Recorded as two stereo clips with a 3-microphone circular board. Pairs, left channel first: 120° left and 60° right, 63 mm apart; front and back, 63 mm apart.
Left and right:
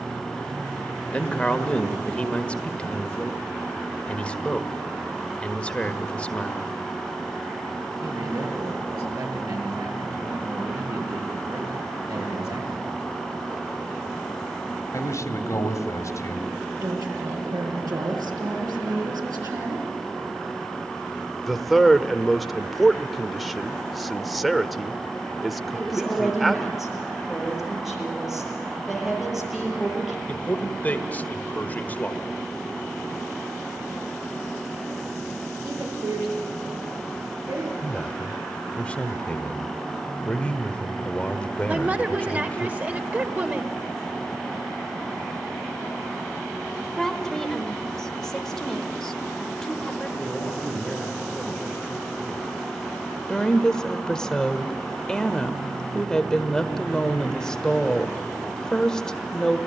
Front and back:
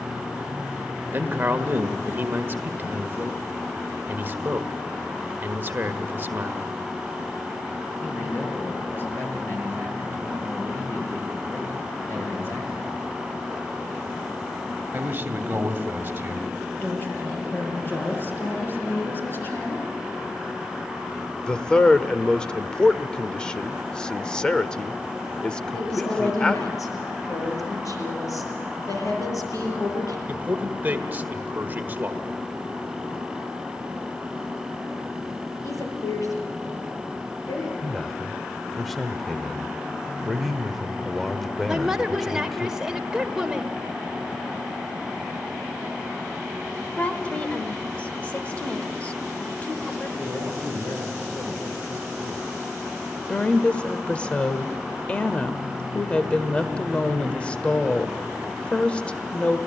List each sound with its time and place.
1.1 s a man speaking: 175° left, 1.5 m
8.0 s a man speaking: 55° right, 8 m
14.9 s a man speaking: 125° left, 2.5 m
16.8 s a woman speaking: 55° right, 7.5 m
21.5 s a man speaking: 30° left, 0.8 m
25.7 s a woman speaking: 25° left, 7.5 m
30.3 s a man speaking: 150° left, 1.5 m
35.6 s a woman speaking: 25° right, 7 m
37.8 s a man speaking: 85° left, 1.1 m
41.7 s a woman speaking: 105° right, 1.5 m
47.0 s a woman speaking: 45° left, 1.5 m
50.2 s a man speaking: 15° left, 7 m
53.3 s a woman speaking: 50° left, 1.2 m